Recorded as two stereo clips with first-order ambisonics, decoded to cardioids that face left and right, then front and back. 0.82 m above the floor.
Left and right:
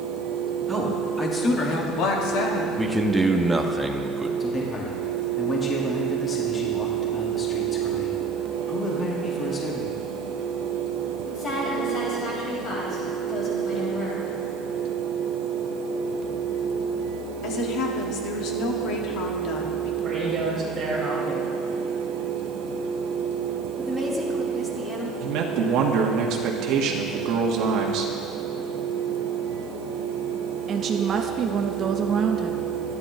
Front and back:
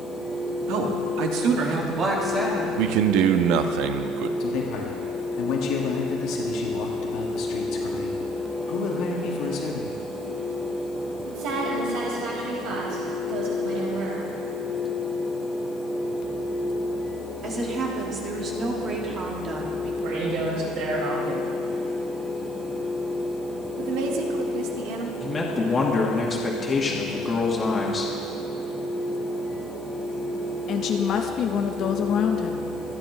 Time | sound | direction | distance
0.7 | a man speaking | 170° right | 2 m
2.8 | a man speaking | 175° right | 0.9 m
4.4 | a man speaking | 25° left | 1.7 m
11.2 | a woman speaking | 150° left | 4.5 m
17.4 | a woman speaking | 120° left | 1.9 m
20.0 | a man speaking | 160° right | 4.5 m
23.8 | a woman speaking | straight behind | 1.8 m
25.2 | a man speaking | 70° right | 1.4 m
30.7 | a woman speaking | 40° right | 0.8 m